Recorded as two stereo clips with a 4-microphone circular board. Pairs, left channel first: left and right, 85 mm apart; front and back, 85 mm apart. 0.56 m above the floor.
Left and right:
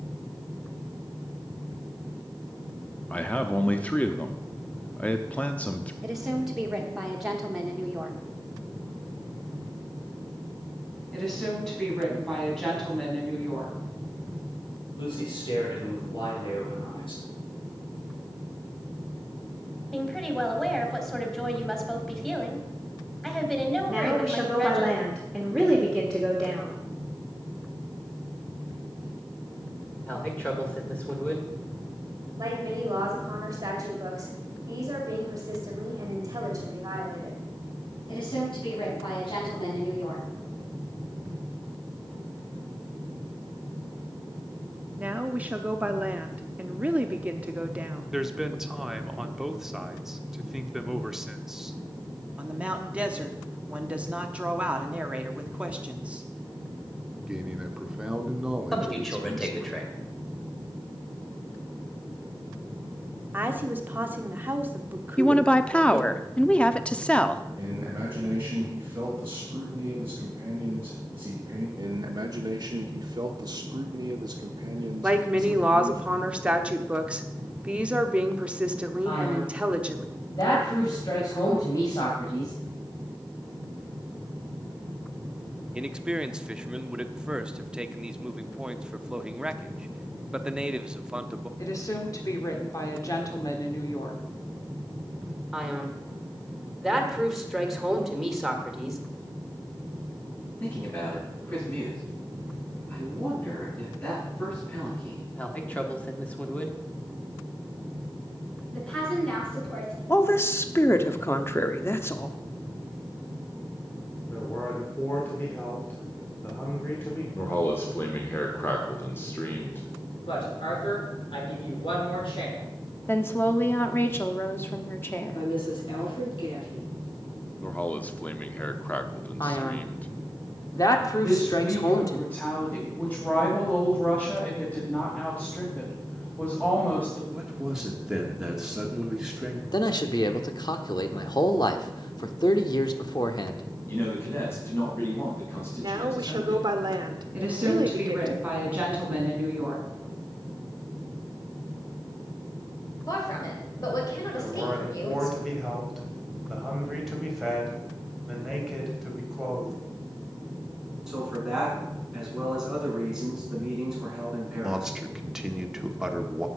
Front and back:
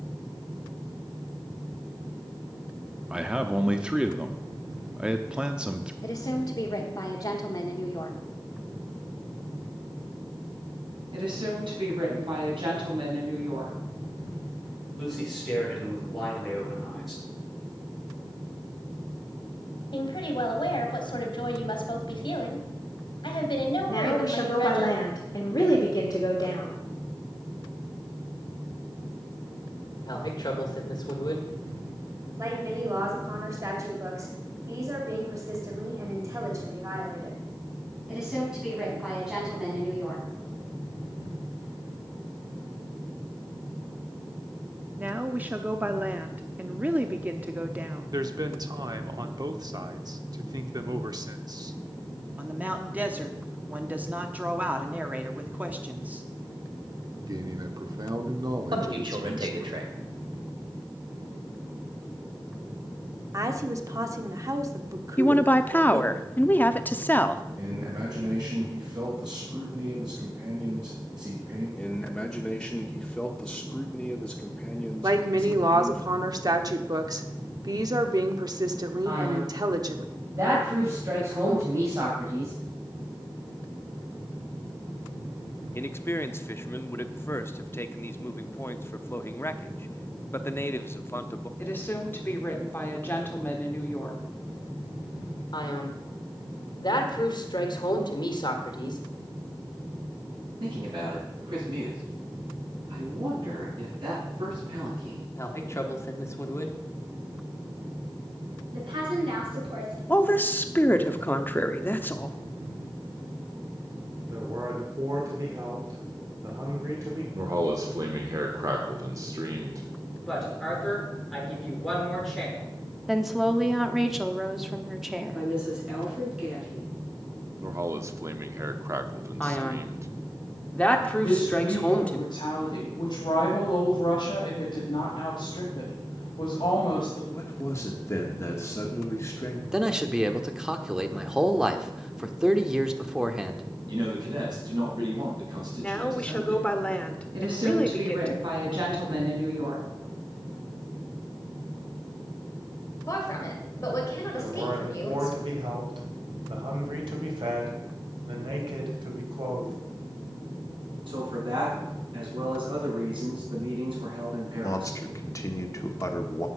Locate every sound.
3.1 s a man speaking: 125° left, 0.7 m
6.0 s a woman speaking: 5° right, 1.1 m
11.1 s a woman speaking: 175° left, 5.5 m
14.9 s a man speaking: 90° left, 7 m
19.9 s a woman speaking: 10° left, 3 m
23.9 s a woman speaking: 5° left, 1.8 m
30.0 s a man speaking: 20° left, 1.9 m
32.4 s a woman speaking: 130° right, 2 m
38.1 s a woman speaking: 100° left, 5 m
45.0 s a woman speaking: 135° right, 0.7 m
48.1 s a man speaking: 175° right, 1.0 m
52.4 s a man speaking: 140° right, 1.1 m
57.3 s a man speaking: 165° right, 1.1 m
58.7 s a man speaking: straight behind, 2.5 m
63.3 s a woman speaking: 150° right, 1.2 m
65.2 s a woman speaking: 30° left, 0.6 m
67.6 s a man speaking: 150° right, 2.5 m
71.8 s a man speaking: 80° right, 0.9 m
75.0 s a woman speaking: 165° right, 1.0 m
79.0 s a man speaking: 130° left, 3 m
85.7 s a man speaking: 20° right, 0.7 m
91.6 s a woman speaking: 60° left, 1.6 m
95.5 s a man speaking: straight ahead, 2 m
100.6 s a man speaking: 155° left, 7 m
105.3 s a man speaking: 30° left, 1.4 m
108.7 s a woman speaking: 170° left, 6.5 m
110.1 s a woman speaking: 50° left, 0.9 m
114.3 s a man speaking: 150° left, 2 m
117.3 s a man speaking: 145° left, 1.3 m
120.3 s a woman speaking: 85° left, 7 m
123.1 s a woman speaking: 95° left, 1.0 m
125.3 s a woman speaking: 100° left, 6 m
127.6 s a man speaking: 150° left, 0.7 m
129.4 s a man speaking: 70° left, 1.4 m
131.2 s a woman speaking: 20° left, 2.5 m
137.3 s a man speaking: 15° right, 1.3 m
139.7 s a man speaking: 100° left, 1.1 m
143.9 s a man speaking: 150° left, 5 m
145.8 s a woman speaking: 75° right, 1.3 m
147.3 s a woman speaking: 160° right, 5 m
153.1 s a woman speaking: 50° left, 2.5 m
154.4 s a man speaking: straight behind, 3.5 m
161.1 s a man speaking: 175° right, 5.5 m
164.6 s a man speaking: 10° right, 1.3 m